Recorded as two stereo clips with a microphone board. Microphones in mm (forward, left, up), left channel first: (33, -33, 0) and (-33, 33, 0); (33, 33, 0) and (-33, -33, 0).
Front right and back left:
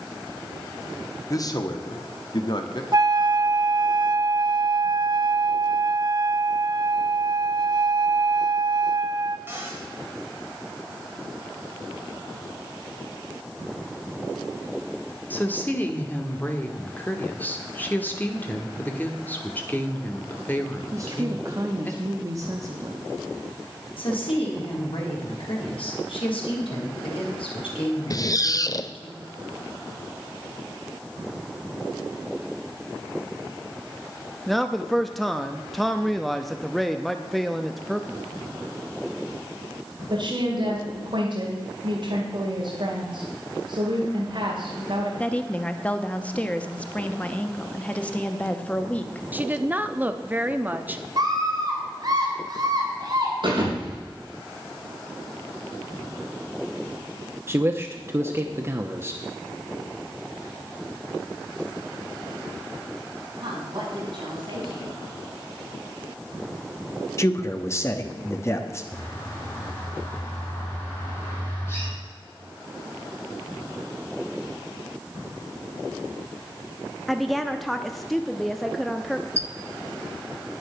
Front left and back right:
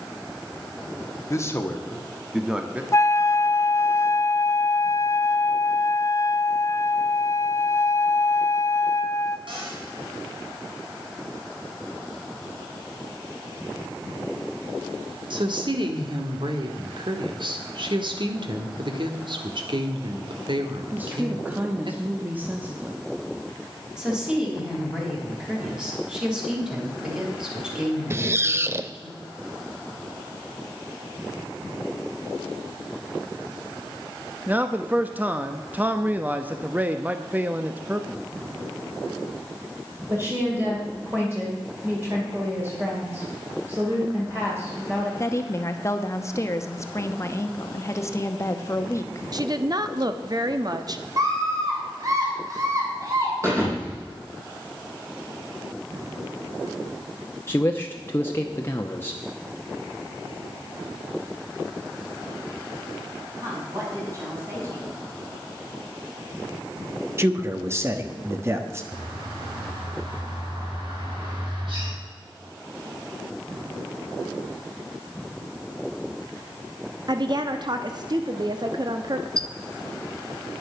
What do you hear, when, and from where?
1.3 s a man speaking: 5° right, 1.4 m; by 2.8 s 65° right, 1.4 m
2.9 s a flute: 100° left, 0.7 m
9.5 s a cupboard door: 160° right, 3.5 m
15.3 s a woman speaking: 115° right, 1.7 m
20.9 s a woman speaking: 165° left, 1.0 m
24.0 s a woman speaking: 60° right, 3.5 m
28.1 s a squeak: 80° right, 0.5 m
34.5 s a man speaking: 130° right, 0.7 m
40.1 s a woman speaking: 160° left, 3 m
45.2 s a woman speaking: 20° left, 1.0 m
49.3 s a woman speaking: 160° right, 0.9 m
51.2 s a scream: 175° left, 3 m
53.4 s a thud: 165° left, 5 m
57.5 s a man speaking: 95° left, 0.8 m
63.4 s a woman speaking: 165° left, 5.5 m
67.2 s a man speaking: 90° right, 1.3 m
68.9 s a bird: 105° right, 5.5 m
77.1 s a woman speaking: 135° right, 0.8 m
79.4 s a squeak: 175° right, 0.6 m